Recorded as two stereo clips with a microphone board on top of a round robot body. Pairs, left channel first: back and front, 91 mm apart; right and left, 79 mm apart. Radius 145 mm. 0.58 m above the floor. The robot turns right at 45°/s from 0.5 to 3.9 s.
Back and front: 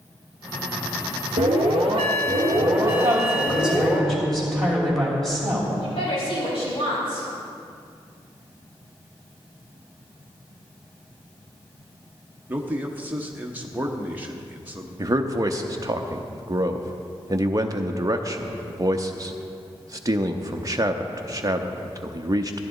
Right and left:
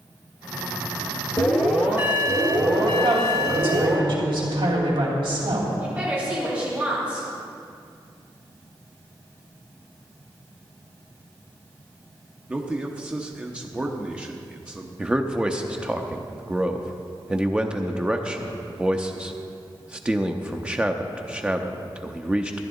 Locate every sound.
1.4 s an alarm: 5° right, 1.9 m; by 4.0 s 110° left, 1.9 m
3.0 s a woman speaking: 50° left, 3 m; by 5.8 s 90° left, 3 m
5.8 s a woman speaking: 160° left, 4.5 m
12.5 s a man speaking: 40° left, 1.1 m
15.0 s a man speaking: 20° left, 0.8 m